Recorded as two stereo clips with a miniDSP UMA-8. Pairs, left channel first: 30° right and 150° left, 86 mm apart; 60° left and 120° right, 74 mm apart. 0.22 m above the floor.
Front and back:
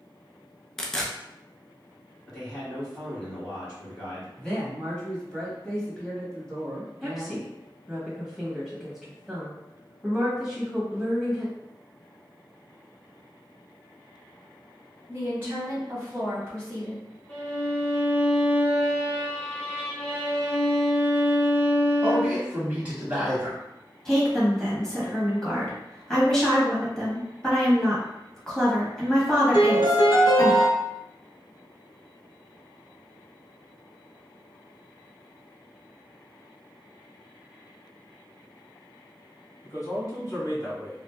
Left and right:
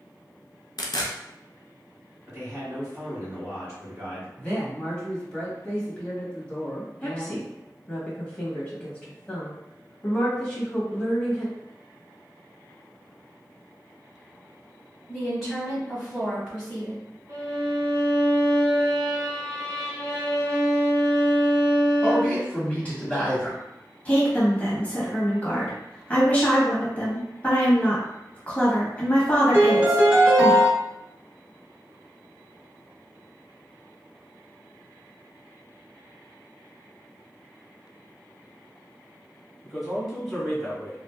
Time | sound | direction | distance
0.8 | tearing paper | 55° left | 0.6 m
2.3 | a man speaking | 65° right | 1.7 m
4.4 | a man speaking | 30° left | 1.1 m
7.0 | a woman speaking | 80° left | 0.9 m
15.1 | a woman speaking | 155° left | 1.2 m
17.3 | a violin | 100° right | 2.0 m
22.0 | a man speaking | 100° left | 1.4 m
24.1 | a woman speaking | 40° left | 1.1 m
29.5 | a piano | 45° right | 0.9 m
39.6 | a man speaking | 35° right | 1.5 m